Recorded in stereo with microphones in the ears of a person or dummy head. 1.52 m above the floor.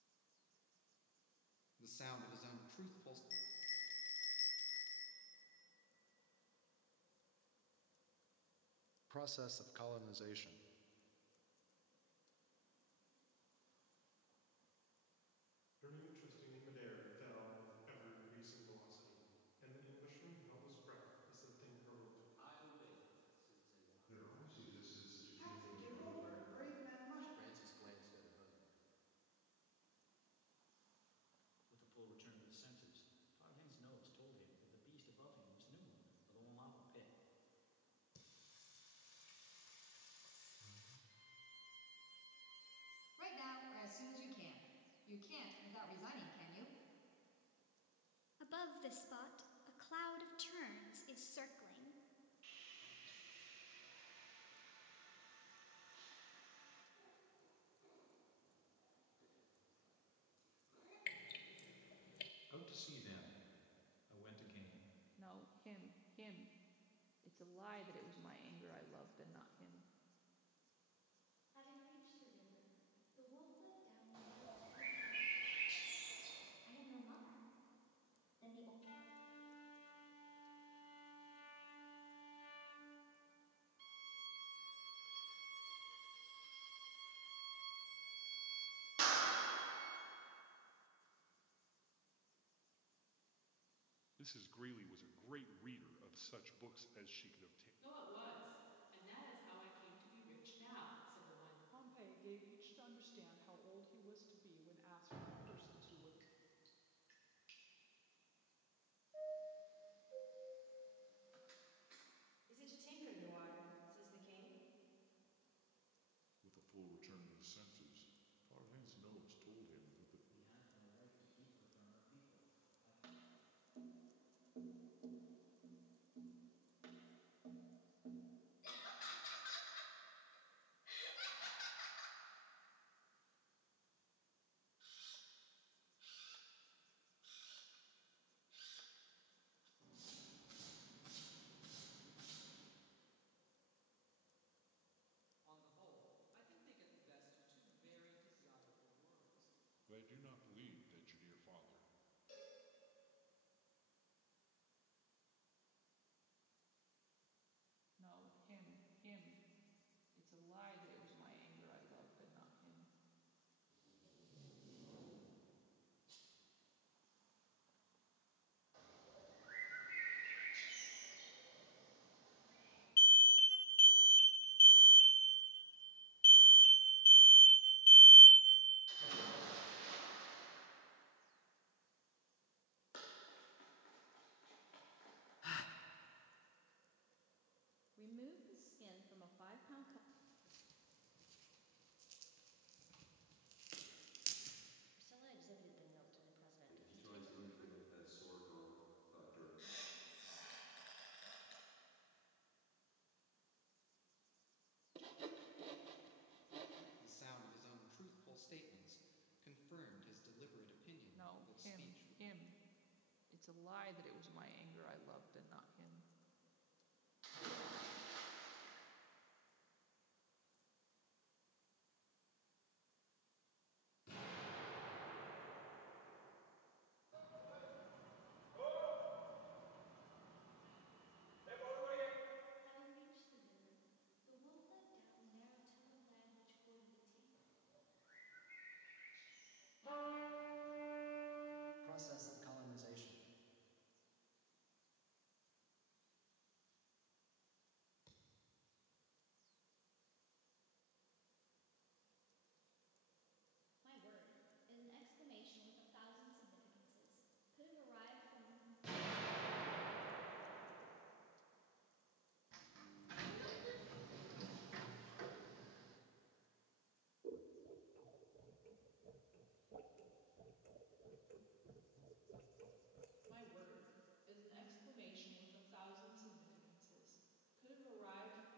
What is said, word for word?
The sound of his own truthful process of colonization. Very interesting midair fell with ever-increasing velocity, and the Englishman held his breath as the thing hurtled. I obey, Sensei Wan. There always existed such a Captain J. brave men must. Francis glanced at her husband. With a full return of the senses, Far Heng's nose told him that the beast above him was new, a lone lava pit. Right now, or as soon as you can. You can't without resigning, can you? Above the spot, a cloud of terns is circling. Out to sea, then. I went again. No, him, him. It's a lie that it was my anger I loved and not him. Having reached the river, the wolf let down the little I am your mother. Then the old Missus Greeley was a great reader of such books as she could obtain. So it was, and that is how I came to be rich now, said the one. Pompey gave each to understand how old he was to be when asking the persons who would. Is it to tinker you are, says the king. With a full return of his senses, Far Heng's nose told him that the... he had no right to keep her from her people. On the whole, I think they get the best of two very physiological worlds. But I do not believe that your dear father... No, him, him. It's a lie that it was my anger I loved and not him. Remove the skin from a five-pound cup. Priscilla exhibited the note to the president. He tries to look at a sword or uh, dirt. The sound of his own truthful statements confirmed his deliberate opinion no, that him, speech... him. It's a lie that it was my anger I loved and not him. Having reached the river, the wolf led down the narrow tongue of land which bordered the Tiber. Process of colonization. My word is an exclamation with a thousand significances. Could have arrived from... My word is an exclamation with a thousand significances. Could have arrived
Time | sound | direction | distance
1.8 | a man speaking | 45° left (ahead or behind) | 1.0 m
3.3 | a bell | 75° left (ahead or behind) | 0.8 m
9.1 | a man speaking | 60° right (ahead or behind) | 0.5 m
15.8 | a man speaking | 55° left (ahead or behind) | 4.5 m
22.4 | a man speaking | 10° left (ahead or behind) | 3 m
24.1 | a man speaking | 60° left (ahead or behind) | 3 m
25.4 | a woman speaking | 20° left (ahead or behind) | 5 m
27.4 | a man speaking | 50° right (ahead or behind) | 2 m
31.7 | a man speaking | 75° left (ahead or behind) | 1.6 m
38.1 | singing | 65° left (ahead or behind) | 1.1 m
41.1 | a violin | 65° left (ahead or behind) | 3.5 m
43.2 | a woman speaking | 85° left | 1.7 m
48.4 | a woman speaking | 65° left (ahead or behind) | 0.6 m
52.4 | sawing | 70° right (ahead or behind) | 3 m
56.9 | a cat meowing | 65° left (ahead or behind) | 4.5 m
61.1 | dripping | 45° left (ahead or behind) | 0.5 m
62.5 | a man speaking | 70° left (ahead or behind) | 1.7 m
65.2 | a woman speaking | centre (ahead or behind) | 0.6 m
71.5 | a woman speaking | 15° left (ahead or behind) | 5 m
74.1 | a bird | 30° right (ahead or behind) | 2.5 m
76.7 | a woman speaking | 20° left (ahead or behind) | 3 m
78.8 | a flute | 30° left (ahead or behind) | 1.0 m
83.8 | a violin | 65° right (ahead or behind) | 0.9 m
89.0 | a clap | 50° right (ahead or behind) | 3 m
94.2 | a man speaking | 5° left (ahead or behind) | 0.6 m
97.8 | a woman speaking | 55° left (ahead or behind) | 4 m
101.7 | a woman speaking | 15° right (ahead or behind) | 1.1 m
105.1 | dripping | 15° right (ahead or behind) | 3 m
109.1 | a chime | 10° right (ahead or behind) | 3.5 m
112.5 | a woman speaking | 55° right (ahead or behind) | 5 m
116.4 | a man speaking | 70° right (ahead or behind) | 0.9 m
120.3 | a man speaking | 40° left (ahead or behind) | 2.5 m
123.0 | tapping | 60° right (ahead or behind) | 2 m
128.6 | laughter | 45° left (ahead or behind) | 2 m
134.8 | a camera shutter | 30° right (ahead or behind) | 1.3 m
139.8 | footsteps | 40° right (ahead or behind) | 4.5 m
145.4 | a man speaking | 65° right (ahead or behind) | 2.5 m
149.9 | a man speaking | 40° right (ahead or behind) | 1.2 m
152.3 | a cowbell | 45° left (ahead or behind) | 4.5 m
158.0 | a woman speaking | 35° right (ahead or behind) | 2 m
163.7 | tape being pulled | 25° right (ahead or behind) | 4 m
168.7 | a bird | 70° right (ahead or behind) | 2.5 m
173.0 | an alarm | 40° left (ahead or behind) | 0.6 m
178.9 | a splash | 50° right (ahead or behind) | 5 m
182.9 | running footsteps | 40° left (ahead or behind) | 4 m
185.4 | a gasp | 65° left (ahead or behind) | 0.6 m
188.0 | a woman speaking | 15° right (ahead or behind) | 0.7 m
190.1 | tearing paper | 70° right (ahead or behind) | 1.4 m
195.0 | a woman speaking | 60° right (ahead or behind) | 1.9 m
196.7 | a man speaking | 60° left (ahead or behind) | 2.5 m
199.6 | a squeak | 65° left (ahead or behind) | 4.5 m
204.9 | sawing | 35° right (ahead or behind) | 1.0 m
207.0 | a man speaking | 35° left (ahead or behind) | 1.3 m
211.1 | a woman speaking | 60° right (ahead or behind) | 0.7 m
217.2 | a splash | 65° right (ahead or behind) | 2.0 m
224.1 | an explosion | 45° left (ahead or behind) | 5 m
227.1 | a shout | 70° right (ahead or behind) | 4.5 m
232.6 | a woman speaking | 65° left (ahead or behind) | 3.5 m
237.3 | a bird | 15° left (ahead or behind) | 1.4 m
239.8 | a trumpet | 20° left (ahead or behind) | 1.5 m
241.8 | a man speaking | 65° right (ahead or behind) | 2.5 m
248.1 | a thud | 20° left (ahead or behind) | 1.7 m
253.8 | a woman speaking | 55° right (ahead or behind) | 1.3 m
258.8 | an explosion | 5° right (ahead or behind) | 3.5 m
262.5 | a sliding door | 70° right (ahead or behind) | 1.0 m
267.2 | scissors | 45° right (ahead or behind) | 0.8 m
273.3 | a woman speaking | 35° right (ahead or behind) | 5 m